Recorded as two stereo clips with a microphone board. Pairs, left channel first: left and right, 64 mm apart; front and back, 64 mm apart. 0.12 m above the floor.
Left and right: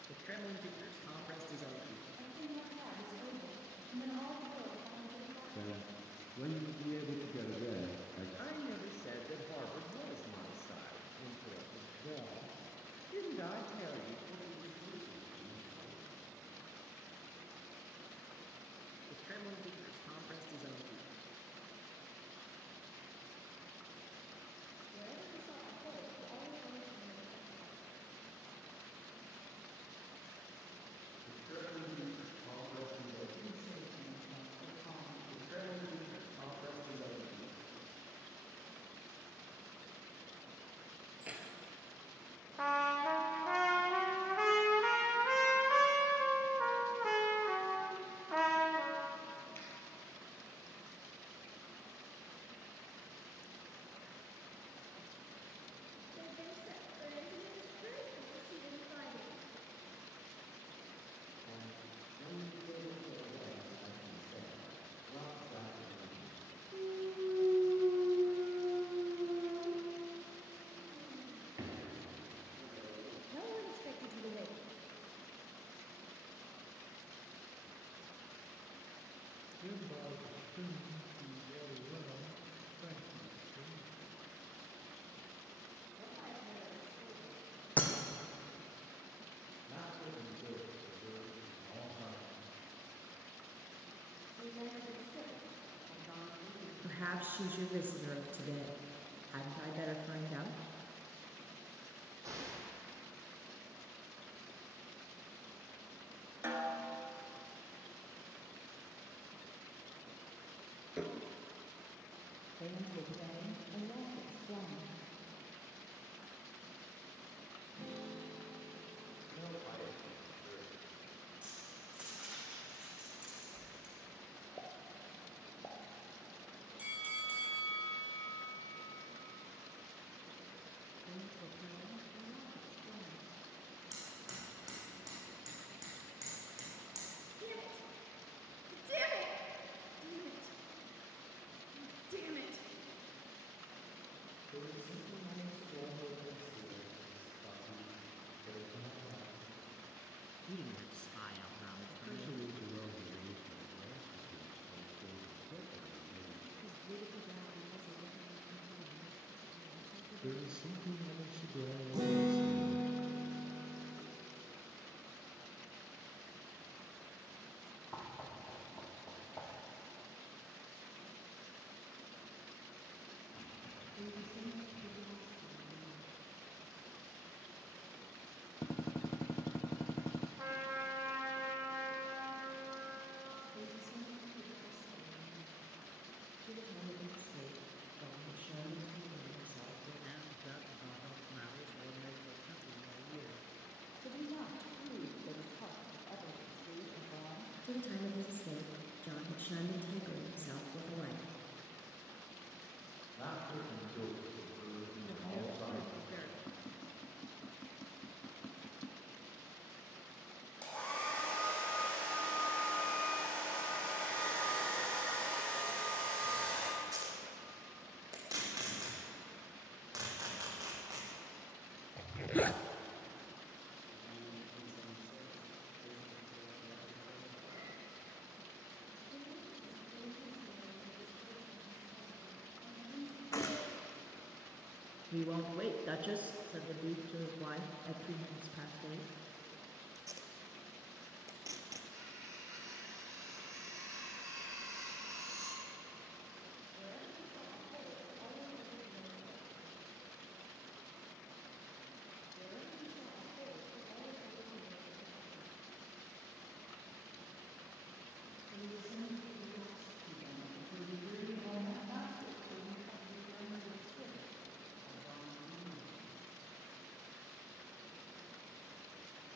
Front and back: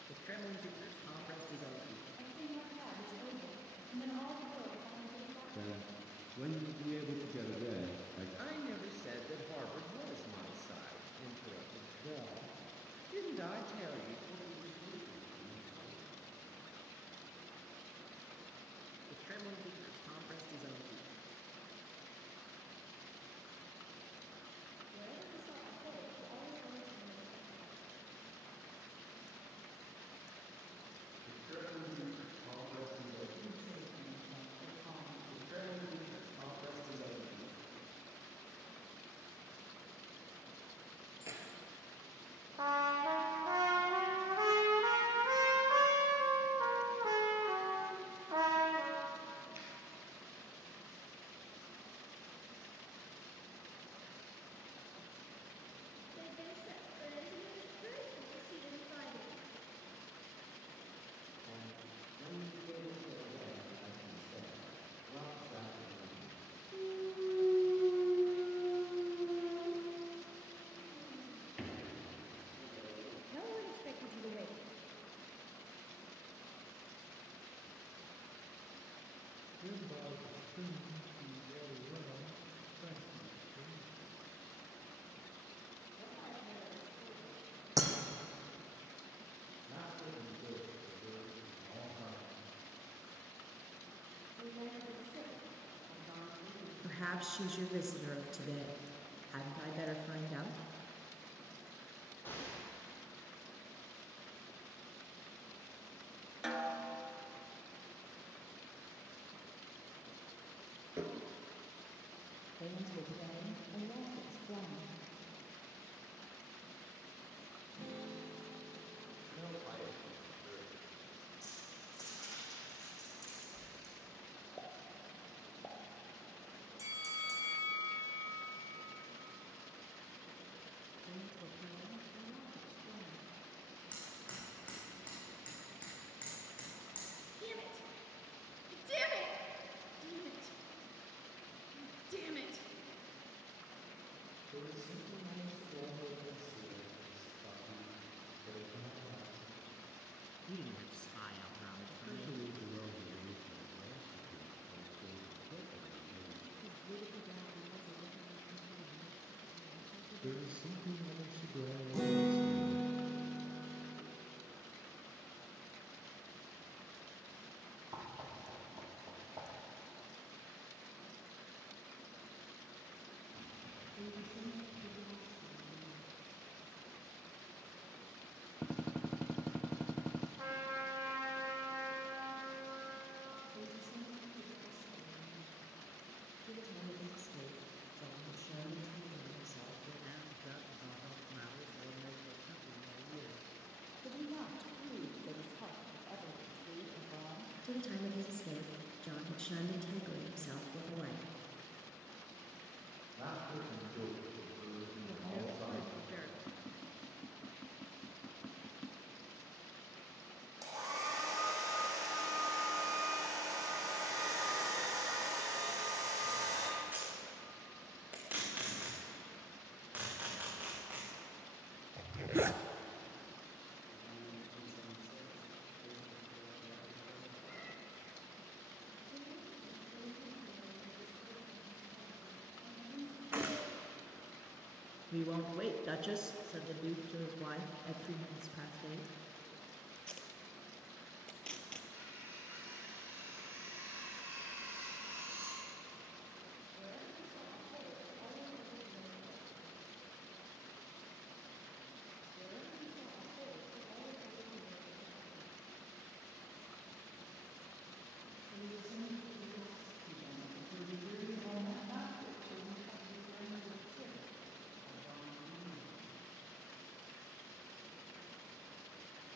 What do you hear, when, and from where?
0.1 s a man speaking: 30° left, 2 m; by 2.1 s 10° right, 1.7 m
2.2 s a woman speaking: 85° right, 4 m
5.5 s a man speaking: 90° left, 1.5 m
8.4 s a woman speaking: 85° left, 1.7 m
14.3 s a man speaking: 70° right, 4 m
19.1 s a man speaking: 140° right, 1.1 m
24.9 s a woman speaking: 165° left, 4 m
31.3 s a man speaking: 135° left, 5 m
33.3 s a woman speaking: 120° left, 5.5 m
35.3 s a man speaking: 150° right, 5 m
41.2 s keys jangling: 155° right, 1.6 m
42.6 s a trumpet: 175° right, 1.9 m
49.5 s a finger snap: 135° left, 3 m
56.2 s a woman speaking: 65° right, 1.5 m
61.5 s a man speaking: 100° left, 7 m
66.7 s a clunk: 90° right, 1.3 m
73.3 s a man speaking: 120° right, 1.6 m
79.6 s a man speaking: 150° right, 2 m
86.0 s a woman speaking: 40° right, 6 m
87.8 s breaking glass: 155° left, 2 m
89.7 s a man speaking: 165° right, 3 m
94.3 s a woman speaking: 175° right, 4.5 m
96.8 s a woman speaking: 100° right, 1.5 m
102.2 s an explosion: 60° right, 3 m
106.4 s a snare drum: 100° right, 1.7 m
111.0 s dishes clattering: 170° right, 1.1 m
112.6 s a woman speaking: 35° left, 2.5 m
117.8 s a guitar: 135° right, 4.5 m
119.3 s a man speaking: 105° left, 3.5 m
121.4 s keys jangling: 20° right, 5 m
124.6 s a pop: 60° left, 0.9 m
126.8 s a bell: 155° right, 2.5 m
131.1 s a woman speaking: 145° left, 1.4 m
133.9 s hammering: 70° right, 5.5 m
137.4 s a shout: 85° right, 1.4 m
144.5 s a man speaking: 145° left, 4.5 m
150.5 s a man speaking: 45° left, 1.1 m
151.9 s a man speaking: 155° right, 1.9 m
156.6 s a woman speaking: 60° right, 1.5 m
160.2 s a man speaking: 145° right, 1.2 m
161.9 s a guitar: 85° right, 3 m
167.9 s knocking: 155° left, 3 m
174.0 s a woman speaking: 115° right, 2 m
178.6 s a gunshot: 70° left, 0.6 m
180.4 s a trumpet: 135° right, 3.5 m
183.5 s a woman speaking: 175° right, 3.5 m
186.4 s a woman speaking: 30° right, 2.5 m
190.0 s a man speaking: straight behind, 1.3 m
194.0 s a woman speaking: 90° left, 2.5 m
197.6 s a woman speaking: 65° left, 1.9 m
203.2 s a man speaking: 150° left, 6 m
204.9 s a woman speaking: 70° left, 1.5 m
206.5 s tapping: 65° left, 1.2 m
210.6 s a hair dryer: 160° left, 3.5 m
216.8 s tape being pulled: 120° right, 4.5 m
222.0 s a zipper: 145° left, 0.6 m
223.9 s a man speaking: 40° left, 3.5 m
227.4 s a cat meowing: 85° right, 1.6 m
229.1 s a woman speaking: straight behind, 7 m
233.3 s a gunshot: 125° left, 1.7 m
235.1 s a woman speaking: 115° right, 1.2 m
239.9 s tape being pulled: 75° right, 1.2 m
241.9 s cutlery clinking: 125° right, 3 m
246.8 s a woman speaking: 155° right, 5 m
252.4 s a woman speaking: 70° left, 2.5 m
258.5 s a woman speaking: 175° right, 6 m
260.1 s a woman speaking: 120° right, 4 m
263.0 s a woman speaking: straight behind, 5 m